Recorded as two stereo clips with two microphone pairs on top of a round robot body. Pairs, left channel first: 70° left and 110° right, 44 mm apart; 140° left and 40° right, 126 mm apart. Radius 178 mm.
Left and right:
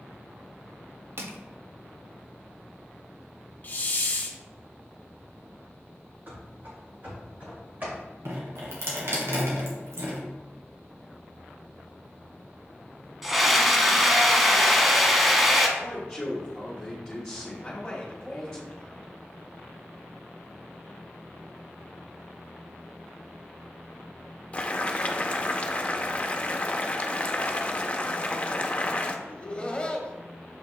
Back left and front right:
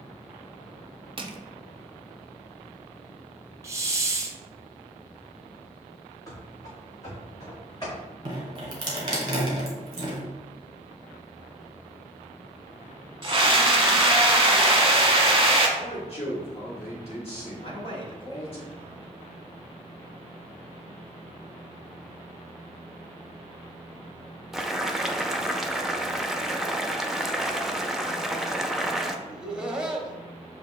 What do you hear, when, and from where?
1.2 s crushing: 85° right, 0.6 m
3.6 s a hiss: 25° left, 0.6 m
6.3 s running footsteps: 155° right, 1.1 m; by 8.0 s 160° right, 2.5 m
8.2 s dripping: 95° right, 1.6 m
13.2 s a scream: 20° right, 1.1 m
15.8 s a man speaking: 145° left, 1.8 m
17.6 s a man speaking: 125° left, 1.9 m
24.5 s boiling: 45° left, 0.7 m
29.3 s laughter: 40° left, 1.1 m